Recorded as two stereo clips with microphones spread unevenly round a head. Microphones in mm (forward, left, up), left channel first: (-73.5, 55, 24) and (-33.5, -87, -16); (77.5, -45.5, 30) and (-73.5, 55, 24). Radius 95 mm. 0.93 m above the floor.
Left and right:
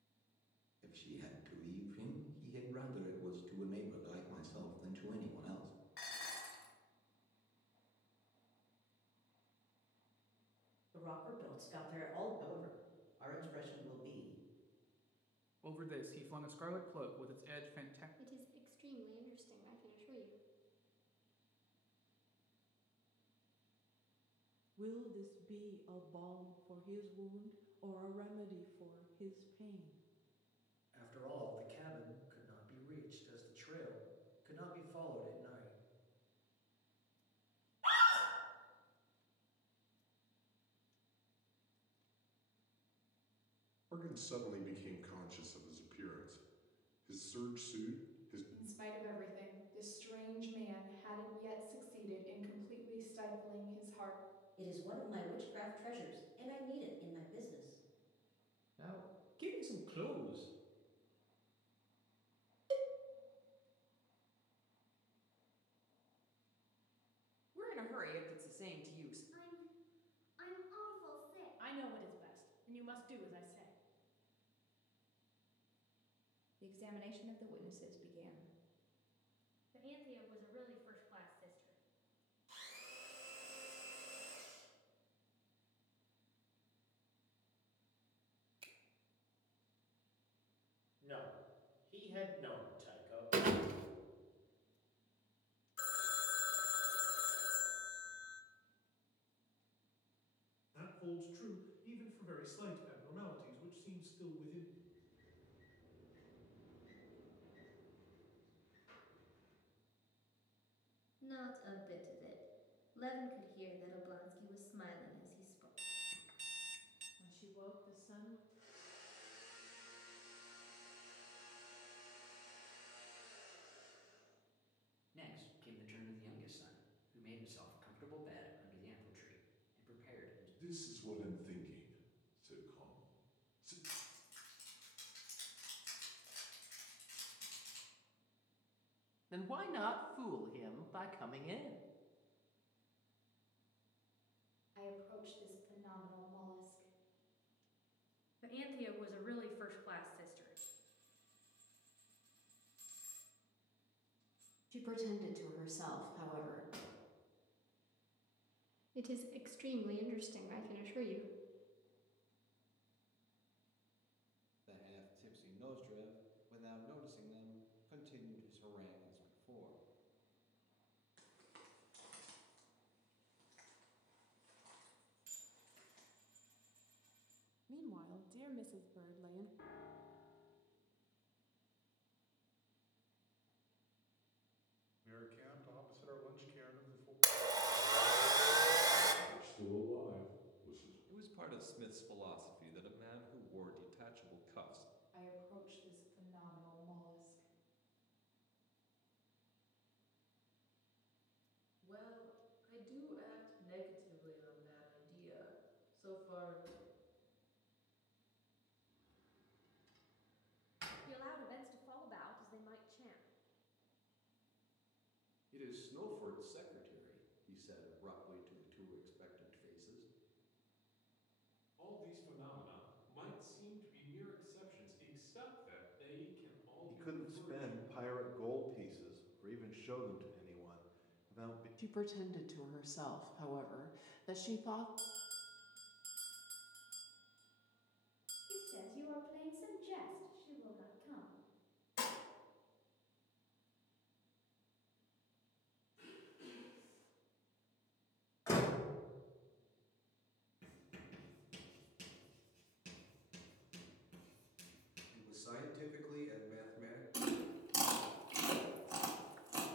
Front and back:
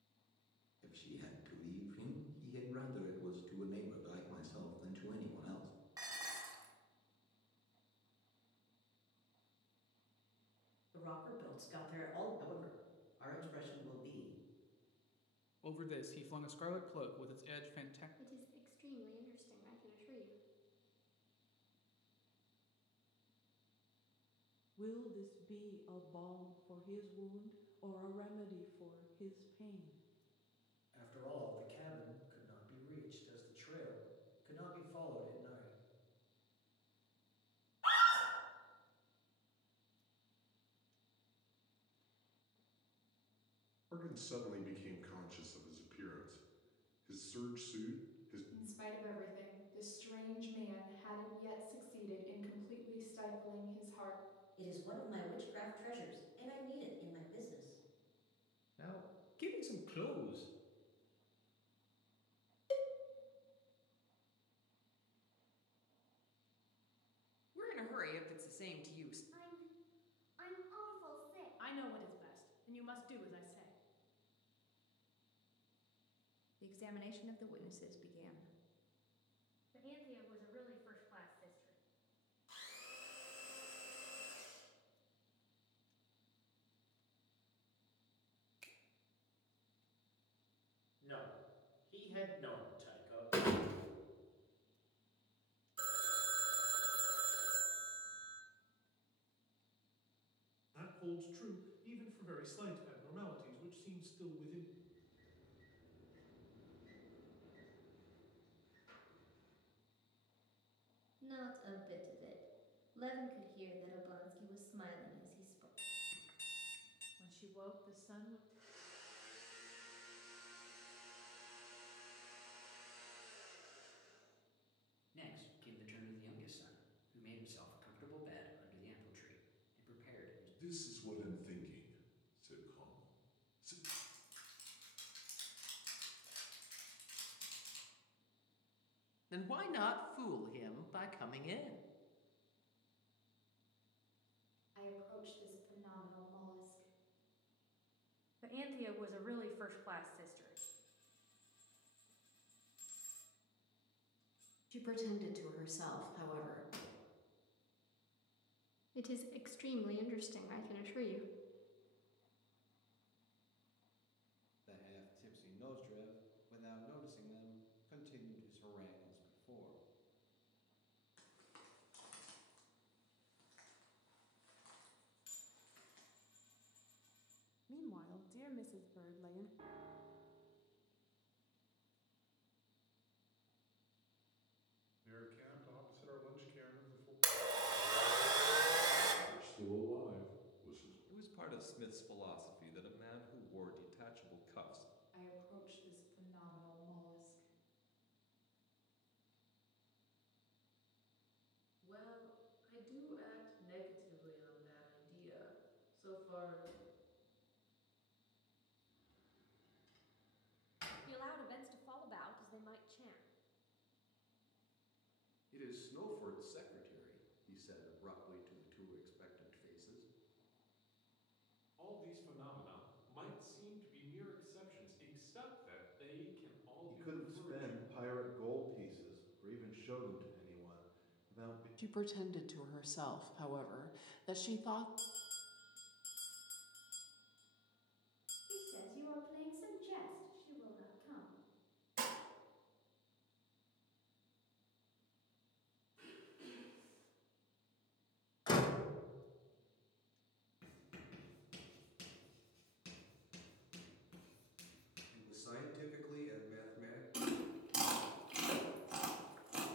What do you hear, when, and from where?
0.8 s a man speaking: 60° right, 2 m
6.0 s dishes clattering: 75° left, 1.5 m
10.9 s a woman speaking: straight ahead, 2.5 m
12.4 s a man speaking: 10° right, 3 m
15.6 s a man speaking: 45° right, 0.5 m
18.2 s a woman speaking: 110° right, 1.6 m
24.8 s a woman speaking: 90° right, 0.7 m
30.9 s a man speaking: 90° right, 2.5 m
37.8 s a scream: 25° right, 3.5 m
43.9 s a man speaking: 120° right, 1.5 m
48.5 s a woman speaking: 45° right, 2 m
54.6 s a woman speaking: 15° right, 3.5 m
58.8 s a man speaking: 45° right, 0.7 m
62.7 s a cowbell: 85° right, 0.8 m
67.5 s a woman speaking: 15° right, 0.9 m
69.3 s a woman speaking: 70° left, 2.5 m
71.6 s a woman speaking: 40° right, 1.3 m
76.6 s a woman speaking: 25° right, 0.9 m
79.7 s a woman speaking: 115° right, 1.3 m
82.5 s a blender: 25° right, 2.5 m
88.6 s a finger snap: 125° right, 1.3 m
91.0 s a man speaking: 45° right, 2.5 m
93.3 s a thud: 105° right, 0.8 m
95.8 s a phone ringing: 85° left, 1.0 m
100.7 s a man speaking: 50° left, 2.5 m
104.7 s a sliding door: 35° left, 3 m
111.2 s a woman speaking: 85° left, 1.7 m
115.8 s an alarm clock: 110° right, 1.1 m
117.2 s a woman speaking: 60° left, 0.8 m
118.5 s a blender: 55° left, 3.5 m
125.1 s a man speaking: 15° left, 1.9 m
130.6 s a man speaking: 5° left, 1.7 m
133.8 s crushing: 30° left, 3 m
139.3 s a woman speaking: straight ahead, 0.7 m
144.8 s a woman speaking: 45° right, 3 m
148.4 s a woman speaking: 75° left, 1.0 m
150.6 s dishes clattering: 60° right, 3 m
154.7 s a woman speaking: 15° right, 1.4 m
156.7 s a pop: straight ahead, 1.2 m
158.9 s a woman speaking: 45° right, 0.9 m
164.7 s a man speaking: 80° right, 1.2 m
171.2 s footsteps: 45° right, 2.5 m; by 176.1 s straight ahead, 4 m
175.3 s dishes clattering: 30° right, 2.5 m
177.7 s a woman speaking: 105° right, 0.6 m
179.6 s a piano: 95° left, 0.7 m
185.0 s a man speaking: 140° right, 2 m
187.2 s a blender: 145° right, 0.8 m
189.2 s a man speaking: 60° left, 1.8 m
191.1 s a man speaking: 70° right, 0.9 m
195.1 s a woman speaking: 5° right, 2 m
201.8 s a woman speaking: 65° right, 4 m
206.7 s a drawer: 65° right, 2.5 m
211.1 s a woman speaking: 25° left, 1.0 m
215.5 s a man speaking: 65° right, 1.3 m
221.8 s a man speaking: 45° left, 3.5 m
226.9 s a man speaking: 155° right, 0.9 m
231.8 s a woman speaking: 30° left, 0.6 m
235.0 s a bell: 70° right, 2 m
238.5 s a woman speaking: 25° right, 3.5 m
242.0 s dishes clattering: 105° left, 0.9 m
246.0 s throat clearing: 45° left, 3 m
248.5 s a door slam: 35° left, 0.7 m
250.6 s writing: 20° right, 3.5 m
255.1 s a man speaking: 70° right, 3.5 m
257.1 s chewing: 130° right, 1.6 m